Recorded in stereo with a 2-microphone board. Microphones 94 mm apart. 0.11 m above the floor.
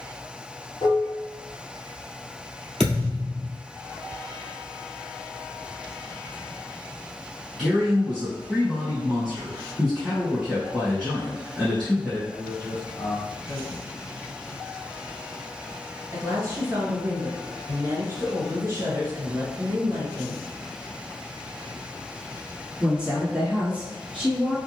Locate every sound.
0.8 s dishes clattering: 45° left (ahead or behind), 1.0 m
2.8 s a thud: 5° left (ahead or behind), 1.5 m
7.6 s a man speaking: 10° left (ahead or behind), 1.8 m
12.3 s a man speaking: 35° left (ahead or behind), 1.2 m
16.1 s a woman speaking: 35° right (ahead or behind), 1.4 m
22.8 s a woman speaking: 10° right (ahead or behind), 1.3 m